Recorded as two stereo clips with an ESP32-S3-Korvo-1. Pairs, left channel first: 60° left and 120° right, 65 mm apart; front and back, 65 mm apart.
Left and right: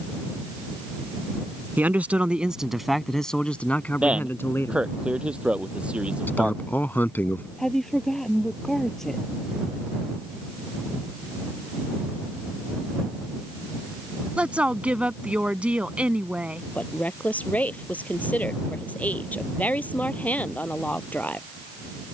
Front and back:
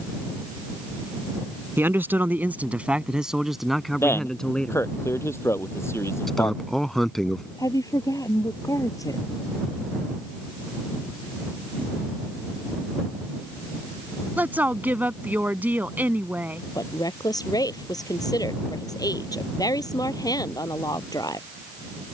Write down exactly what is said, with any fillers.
He understood on the instant a fact that his soldiers did not comprehend then, until later. Kurt cleared his throat with a series of Stop barks. all hunting of... Have you forgotten what Guard said? Let's all give up the ordeal anyway. But reckless Rafe was considered, for his age, a very smart hand on a log drive.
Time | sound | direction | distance
1.8 | a man speaking | 160° right | ?
4.0 | a man speaking | 50° right | ?
6.3 | a man speaking | 80° left | ?
7.6 | a woman speaking | 25° right | ?
14.4 | a woman speaking | 165° right | ?
16.8 | a woman speaking | 5° right | ?